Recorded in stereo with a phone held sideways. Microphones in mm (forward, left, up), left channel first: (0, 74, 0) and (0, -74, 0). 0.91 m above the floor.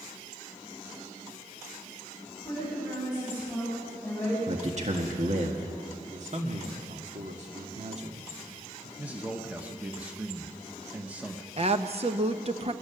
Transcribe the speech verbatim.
but determined to live. Some here magic. Missus Oldcastle gave a scream and sunk. Absolute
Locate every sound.
2.2 s a woman speaking: 10° left (ahead or behind), 9 m; by 4.4 s 15° left (ahead or behind), 7 m
4.5 s a man speaking: 50° right (ahead or behind), 1.6 m
6.1 s a man speaking: 50° right (ahead or behind), 1.6 m
9.0 s a man speaking: 10° right (ahead or behind), 1.1 m
11.6 s a woman speaking: 45° right (ahead or behind), 0.9 m